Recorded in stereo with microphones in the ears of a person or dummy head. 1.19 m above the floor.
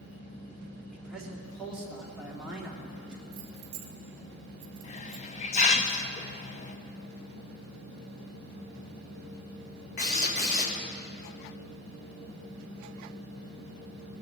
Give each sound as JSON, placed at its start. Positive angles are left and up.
{"t": 0.9, "sound": "a man speaking", "side_deg": 5, "distance_m": 2.5}
{"t": 3.3, "sound": "keys jangling", "side_deg": -50, "distance_m": 1.3}
{"t": 4.8, "sound": "a hiss", "side_deg": 45, "distance_m": 0.7}
{"t": 10.0, "sound": "a drill", "side_deg": 55, "distance_m": 1.6}